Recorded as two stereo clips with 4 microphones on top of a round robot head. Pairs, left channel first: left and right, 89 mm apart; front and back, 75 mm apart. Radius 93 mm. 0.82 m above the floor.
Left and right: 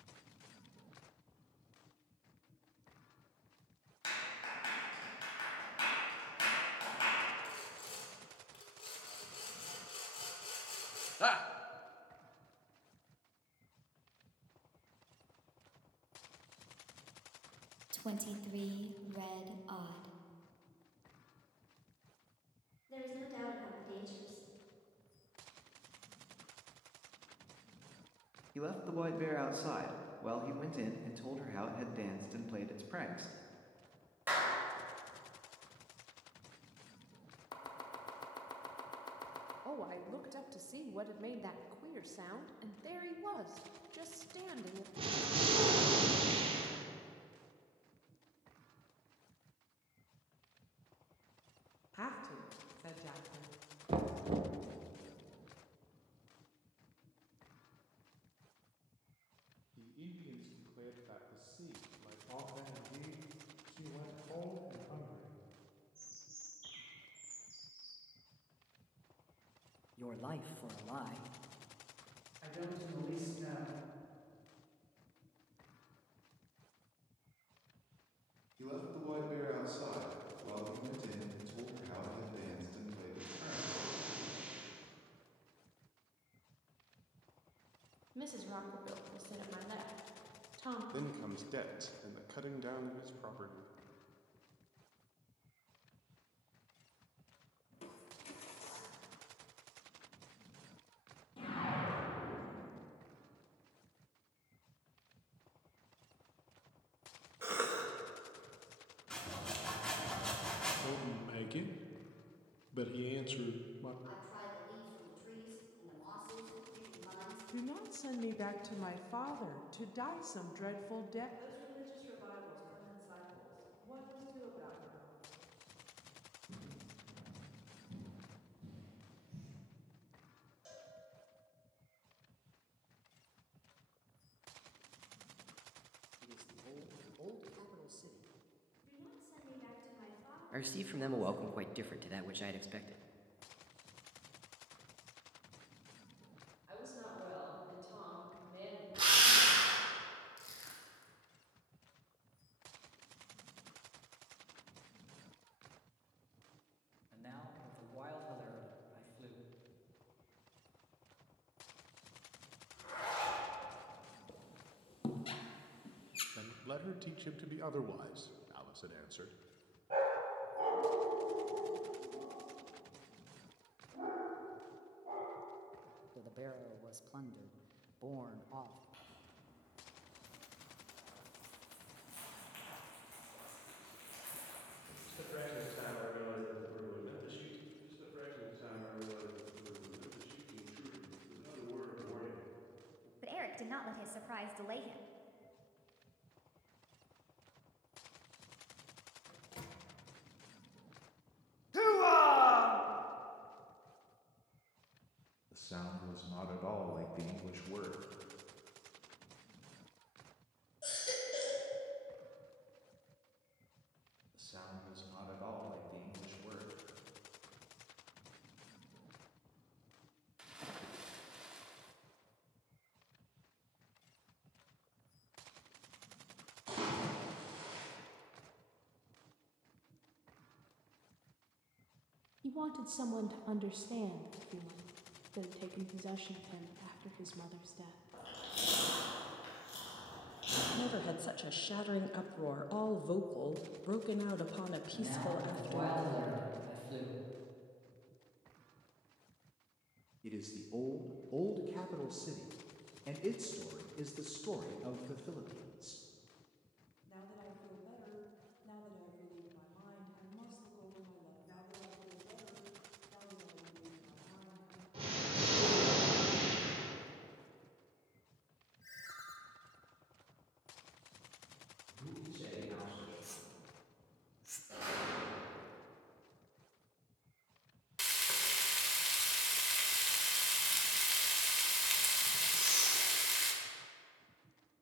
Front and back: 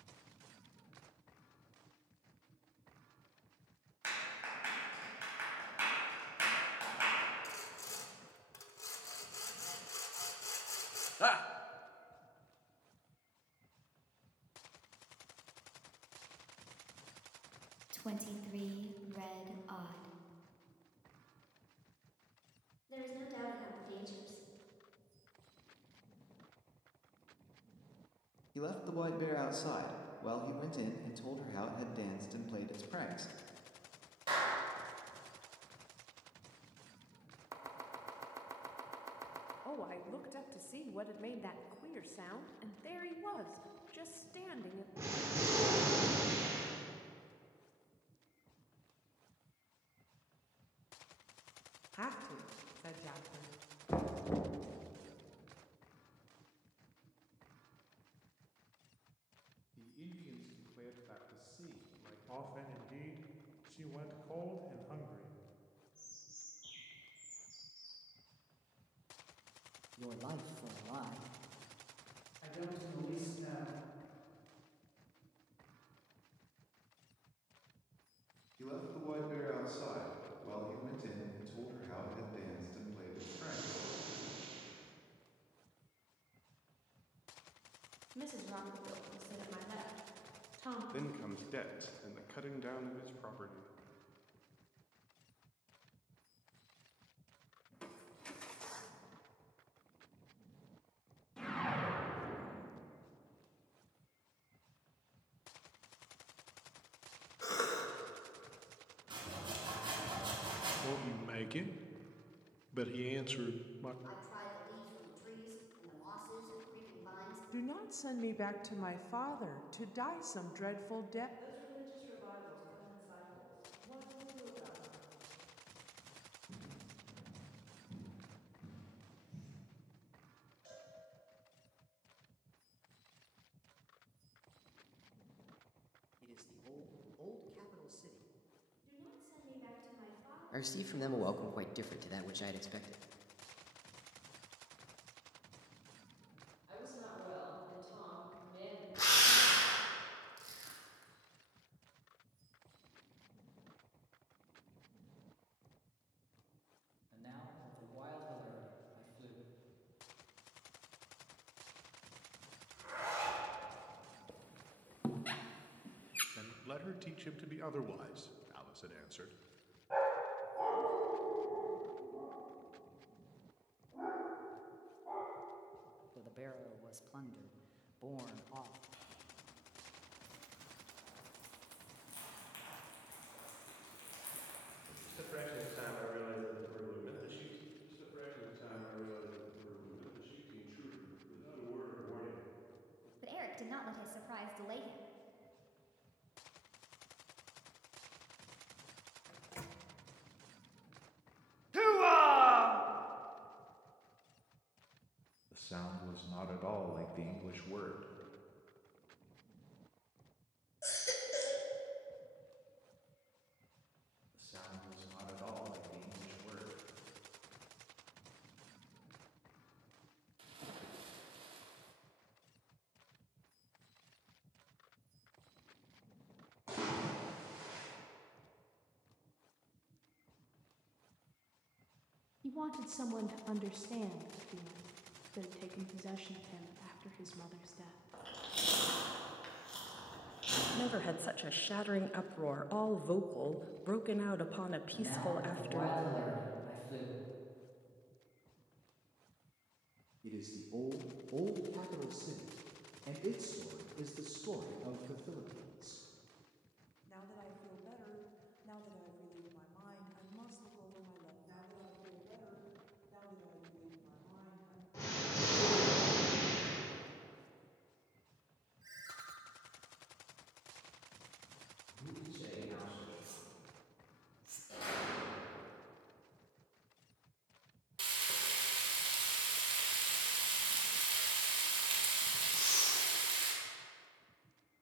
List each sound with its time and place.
4.0 s a clap: 120° left, 4.5 m
7.4 s sawing: 50° left, 0.8 m
11.2 s a shout: 30° left, 0.5 m
17.9 s a woman speaking: 105° right, 0.9 m
22.9 s a woman speaking: 35° left, 3.5 m
28.6 s a man speaking: 15° right, 0.9 m
34.3 s a clap: 160° right, 4 m
37.5 s chopping: 130° left, 0.9 m
39.6 s a woman speaking: 55° right, 0.7 m
45.0 s an explosion: 115° right, 0.8 m
51.9 s a woman speaking: 45° left, 0.9 m
53.9 s knocking: 65° right, 0.5 m
59.8 s a man speaking: 85° right, 0.7 m
62.3 s a man speaking: 90° left, 1.1 m
66.0 s a bird: 75° right, 3 m
70.0 s a man speaking: 160° left, 1.0 m
72.4 s a man speaking: 25° right, 3 m
78.6 s a man speaking: 75° right, 2.5 m
83.2 s an explosion: 165° right, 0.6 m
88.2 s a woman speaking: 125° right, 1.6 m
90.9 s a man speaking: 70° right, 0.8 m
97.7 s crushing: 80° left, 0.8 m
101.4 s a whoosh: 80° left, 1.5 m
107.4 s a cough: 30° right, 1.4 m
109.1 s sawing: 175° left, 2.5 m
110.8 s a man speaking: 80° left, 0.8 m
114.0 s a woman speaking: 50° left, 3 m
117.5 s a woman speaking: 45° left, 0.7 m
121.4 s a woman speaking: 135° right, 3.5 m
126.5 s footsteps: 130° right, 2.5 m; by 129.5 s 90° right, 2.5 m
130.7 s a cowbell: 170° right, 4.5 m
136.2 s a man speaking: 100° right, 1.1 m
138.9 s a woman speaking: 145° left, 3 m
140.5 s a man speaking: 20° right, 0.6 m
146.7 s a woman speaking: 150° right, 4 m
148.9 s a drill: 50° right, 2 m
150.4 s crushing: 140° left, 2.5 m
157.1 s a man speaking: 155° right, 1.9 m
162.7 s a zipper: 125° left, 2.5 m
164.3 s a squeak: 70° left, 0.7 m
166.3 s a man speaking: 95° right, 0.7 m
169.9 s a dog barking: 90° right, 1.1 m
176.2 s a man speaking: 95° right, 0.5 m
178.9 s crumpling: 30° left, 4 m
184.9 s a man speaking: 120° left, 3.5 m
187.7 s a man speaking: 40° right, 1.6 m
193.2 s a woman speaking: 150° right, 1.0 m
199.3 s a microwave: 60° left, 0.7 m
201.7 s a shout: 110° left, 1.1 m
205.5 s a man speaking: 50° left, 0.9 m
210.8 s a baby crying: 55° left, 1.4 m
214.3 s a man speaking: 115° right, 2 m
220.4 s a splash: 170° right, 0.7 m
226.7 s a splash: 115° right, 3 m
232.4 s a woman speaking: 100° right, 0.5 m
238.1 s chewing: 80° left, 4 m
240.8 s a woman speaking: 65° left, 0.6 m
244.9 s a man speaking: 60° right, 2.5 m
250.2 s a man speaking: 175° right, 0.9 m
257.1 s a woman speaking: 55° left, 1.3 m
261.4 s a woman speaking: 145° left, 3 m
264.9 s an explosion: 60° right, 2.5 m
268.8 s a ringtone: 145° left, 1.8 m
271.9 s a man speaking: 30° right, 3 m
273.2 s a whoosh: straight behind, 1.1 m
274.7 s a door slam: 25° right, 3 m
278.0 s frying: 175° right, 1.8 m
282.5 s breathing: 10° right, 4 m